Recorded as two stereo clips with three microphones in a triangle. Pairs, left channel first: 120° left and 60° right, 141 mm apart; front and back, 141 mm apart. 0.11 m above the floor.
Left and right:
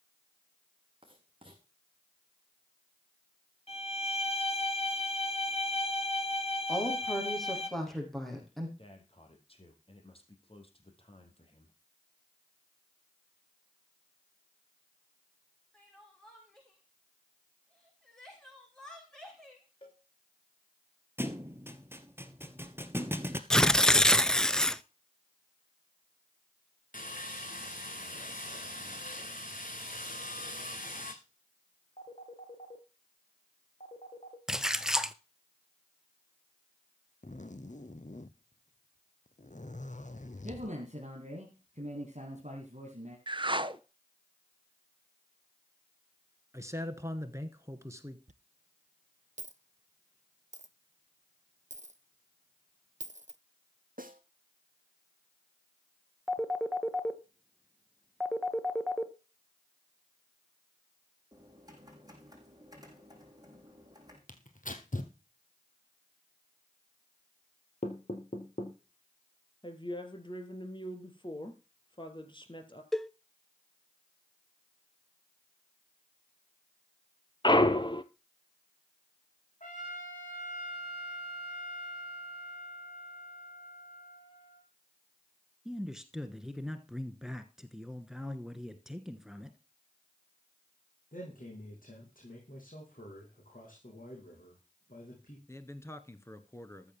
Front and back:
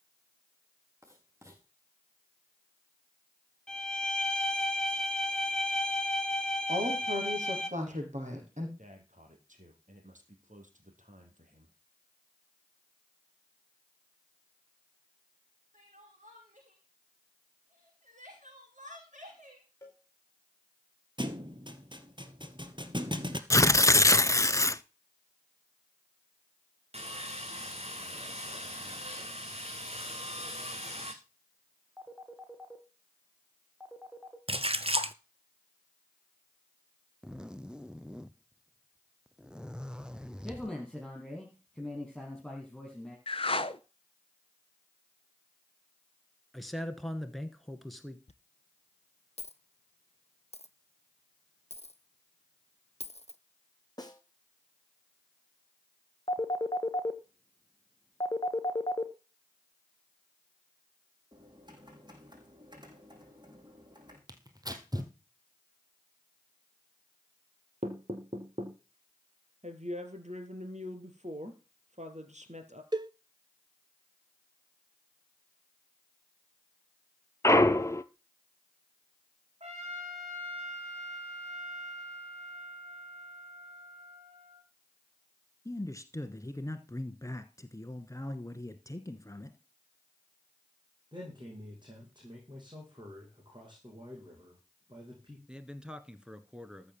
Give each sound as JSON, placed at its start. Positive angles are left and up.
{"t": 1.0, "sound": "writing", "azimuth_deg": -110, "distance_m": 3.5}
{"t": 3.7, "sound": "a violin", "azimuth_deg": 85, "distance_m": 1.7}
{"t": 6.7, "sound": "a woman speaking", "azimuth_deg": -150, "distance_m": 5.0}
{"t": 8.8, "sound": "a man speaking", "azimuth_deg": 165, "distance_m": 4.0}
{"t": 15.7, "sound": "crying", "azimuth_deg": -155, "distance_m": 6.5}
{"t": 19.8, "sound": "a cowbell", "azimuth_deg": 70, "distance_m": 6.0}
{"t": 21.2, "sound": "a thud", "azimuth_deg": -130, "distance_m": 1.2}
{"t": 23.5, "sound": "tearing paper", "azimuth_deg": 40, "distance_m": 0.6}
{"t": 26.9, "sound": "sawing", "azimuth_deg": 135, "distance_m": 2.0}
{"t": 32.0, "sound": "a phone ringing", "azimuth_deg": 95, "distance_m": 3.5}
{"t": 34.5, "sound": "a splash", "azimuth_deg": -145, "distance_m": 0.7}
{"t": 37.2, "sound": "a zipper", "azimuth_deg": 95, "distance_m": 0.9}
{"t": 40.4, "sound": "a man speaking", "azimuth_deg": -85, "distance_m": 3.5}
{"t": 43.3, "sound": "a whoosh", "azimuth_deg": -25, "distance_m": 0.6}
{"t": 46.5, "sound": "a man speaking", "azimuth_deg": -90, "distance_m": 1.2}
{"t": 48.3, "sound": "a dropped coin", "azimuth_deg": -35, "distance_m": 0.5}
{"t": 54.0, "sound": "a snare drum", "azimuth_deg": -60, "distance_m": 1.2}
{"t": 56.3, "sound": "a phone ringing", "azimuth_deg": 35, "distance_m": 1.1}
{"t": 61.3, "sound": "typing on a keyboard", "azimuth_deg": -125, "distance_m": 5.0}
{"t": 64.3, "sound": "tearing paper", "azimuth_deg": 120, "distance_m": 2.0}
{"t": 67.8, "sound": "knocking", "azimuth_deg": 145, "distance_m": 2.5}
{"t": 69.6, "sound": "a woman speaking", "azimuth_deg": 165, "distance_m": 3.0}
{"t": 72.9, "sound": "a cowbell", "azimuth_deg": -155, "distance_m": 0.5}
{"t": 77.4, "sound": "a clunk", "azimuth_deg": 70, "distance_m": 0.8}
{"t": 79.6, "sound": "a trumpet", "azimuth_deg": 140, "distance_m": 5.0}
{"t": 85.7, "sound": "a man speaking", "azimuth_deg": 20, "distance_m": 1.1}
{"t": 91.1, "sound": "a man speaking", "azimuth_deg": 125, "distance_m": 6.0}
{"t": 95.5, "sound": "a man speaking", "azimuth_deg": 110, "distance_m": 1.2}